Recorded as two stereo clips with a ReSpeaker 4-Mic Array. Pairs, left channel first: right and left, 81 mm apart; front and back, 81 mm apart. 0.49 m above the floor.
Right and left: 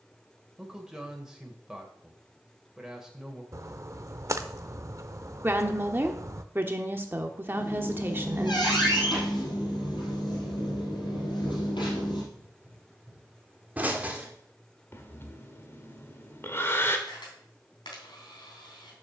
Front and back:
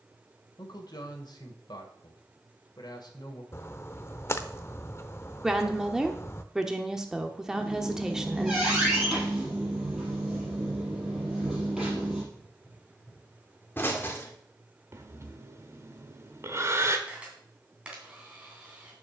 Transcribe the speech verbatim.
Uncle John seemed thoughtful, but asked no more. Grandmother, Virginia spoke without hesitation, and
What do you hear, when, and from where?
0.6 s a man speaking: 5° left, 1.8 m
3.5 s a splash: 50° left, 0.7 m
5.4 s a woman speaking: 105° left, 0.9 m
7.5 s a squeak: 95° right, 5 m
12.3 s a pop: 35° left, 1.5 m
14.9 s breathing: 140° right, 1.4 m
17.1 s a camera shutter: 105° right, 3 m